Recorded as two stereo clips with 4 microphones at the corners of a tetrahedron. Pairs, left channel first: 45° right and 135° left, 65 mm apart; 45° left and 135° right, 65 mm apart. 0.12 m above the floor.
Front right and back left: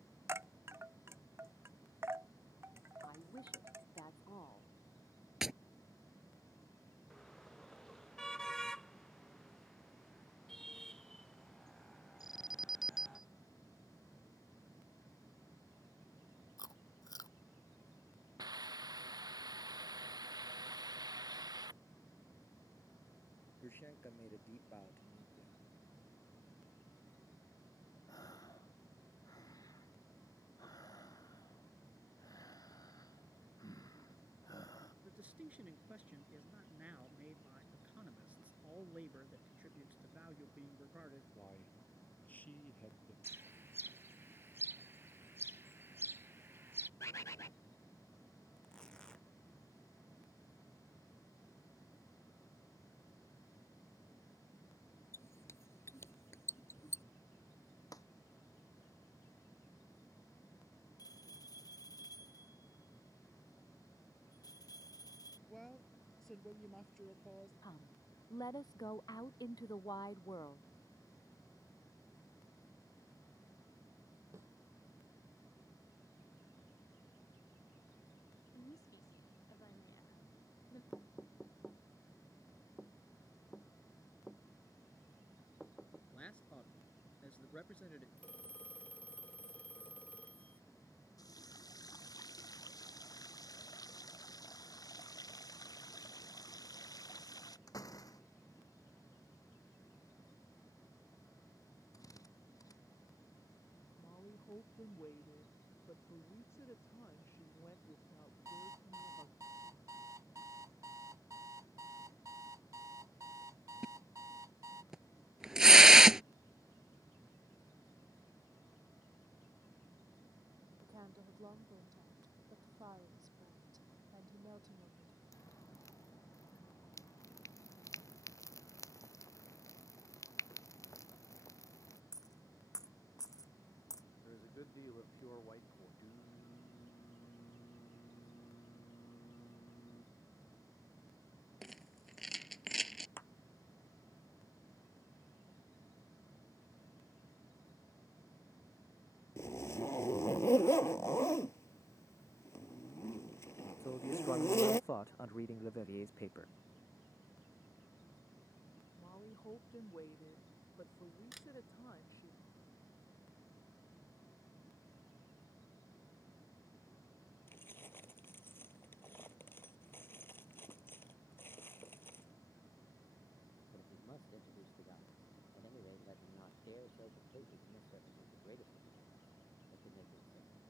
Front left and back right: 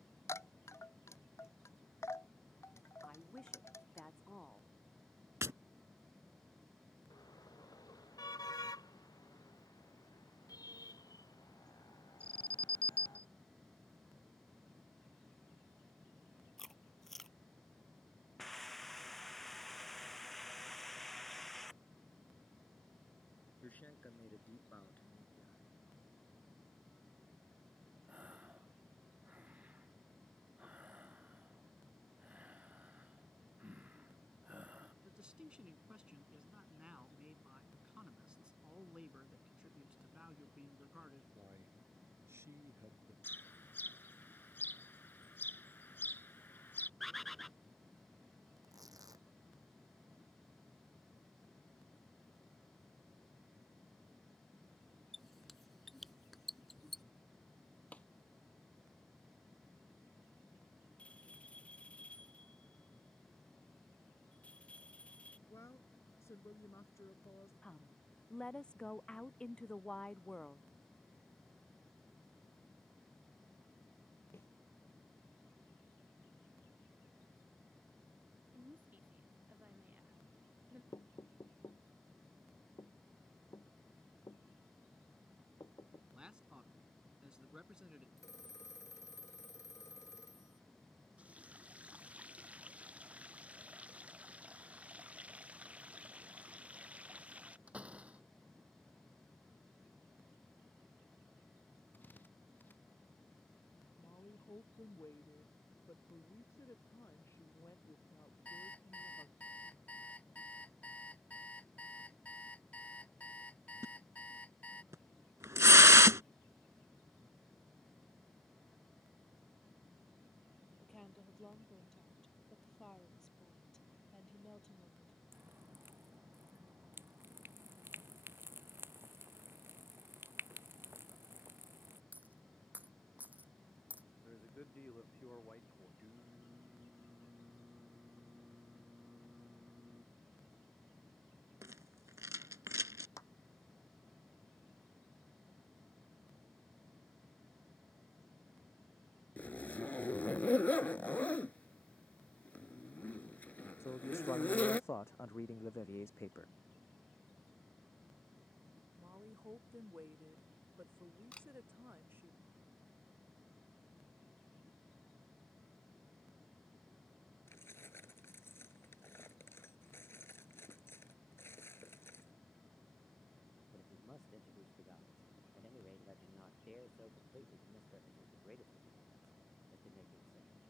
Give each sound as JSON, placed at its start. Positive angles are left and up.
{"t": 0.3, "sound": "a chime", "azimuth_deg": 85}
{"t": 3.0, "sound": "a woman speaking", "azimuth_deg": -35}
{"t": 5.4, "sound": "tapping", "azimuth_deg": -145}
{"t": 7.1, "sound": "a car horn", "azimuth_deg": 35}
{"t": 12.2, "sound": "an alarm", "azimuth_deg": 65}
{"t": 16.6, "sound": "chewing", "azimuth_deg": -40}
{"t": 18.4, "sound": "a hiss", "azimuth_deg": 130}
{"t": 23.6, "sound": "a man speaking", "azimuth_deg": -10}
{"t": 28.1, "sound": "a gasp", "azimuth_deg": -70}
{"t": 35.0, "sound": "a man speaking", "azimuth_deg": 170}
{"t": 41.3, "sound": "a man speaking", "azimuth_deg": -105}
{"t": 43.2, "sound": "a bird", "azimuth_deg": 90}
{"t": 47.0, "sound": "a bird", "azimuth_deg": -40}
{"t": 48.6, "sound": "tearing paper", "azimuth_deg": -125}
{"t": 55.1, "sound": "a squeak", "azimuth_deg": -45}
{"t": 57.9, "sound": "a pop", "azimuth_deg": -25}
{"t": 61.0, "sound": "a bell", "azimuth_deg": -25}
{"t": 65.5, "sound": "a woman speaking", "azimuth_deg": 35}
{"t": 67.6, "sound": "a woman speaking", "azimuth_deg": -30}
{"t": 74.3, "sound": "a snare drum", "azimuth_deg": 95}
{"t": 78.5, "sound": "a woman speaking", "azimuth_deg": -70}
{"t": 80.9, "sound": "knocking", "azimuth_deg": 40}
{"t": 86.1, "sound": "a man speaking", "azimuth_deg": -80}
{"t": 88.2, "sound": "a phone ringing", "azimuth_deg": 20}
{"t": 91.2, "sound": "a running tap", "azimuth_deg": -65}
{"t": 97.7, "sound": "a door slam", "azimuth_deg": -65}
{"t": 101.9, "sound": "a drill", "azimuth_deg": -15}
{"t": 104.0, "sound": "a woman speaking", "azimuth_deg": 0}
{"t": 108.5, "sound": "an alarm clock", "azimuth_deg": 110}
{"t": 113.8, "sound": "a splash", "azimuth_deg": -145}
{"t": 120.8, "sound": "a woman speaking", "azimuth_deg": 125}
{"t": 125.3, "sound": "dripping", "azimuth_deg": -85}
{"t": 132.1, "sound": "a dropped coin", "azimuth_deg": -70}
{"t": 134.2, "sound": "a man speaking", "azimuth_deg": -20}
{"t": 136.0, "sound": "singing", "azimuth_deg": -55}
{"t": 141.6, "sound": "a rattle", "azimuth_deg": -130}
{"t": 143.2, "sound": "a clap", "azimuth_deg": 10}
{"t": 149.4, "sound": "a zipper", "azimuth_deg": -15}
{"t": 153.8, "sound": "a man speaking", "azimuth_deg": 0}
{"t": 159.0, "sound": "a woman speaking", "azimuth_deg": -80}
{"t": 161.3, "sound": "a camera shutter", "azimuth_deg": 55}
{"t": 167.5, "sound": "keys jangling", "azimuth_deg": 5}
{"t": 173.7, "sound": "a man speaking", "azimuth_deg": -45}